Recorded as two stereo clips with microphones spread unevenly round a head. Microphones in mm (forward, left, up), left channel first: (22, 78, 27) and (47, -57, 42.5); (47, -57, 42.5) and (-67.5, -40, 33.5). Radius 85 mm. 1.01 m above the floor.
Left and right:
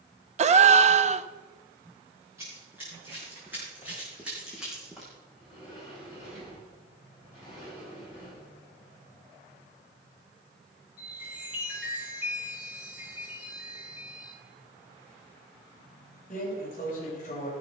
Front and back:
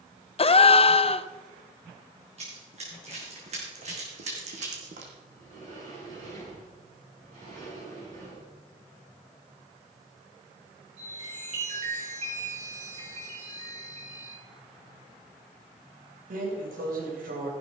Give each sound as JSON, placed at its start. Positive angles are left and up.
{"t": 0.4, "sound": "a gasp", "azimuth_deg": -40, "distance_m": 0.6}
{"t": 2.4, "sound": "running footsteps", "azimuth_deg": -155, "distance_m": 5.5}
{"t": 5.3, "sound": "a sliding door", "azimuth_deg": -165, "distance_m": 6.0}
{"t": 11.0, "sound": "a chime", "azimuth_deg": -165, "distance_m": 6.0}
{"t": 16.3, "sound": "a drawer", "azimuth_deg": 150, "distance_m": 3.0}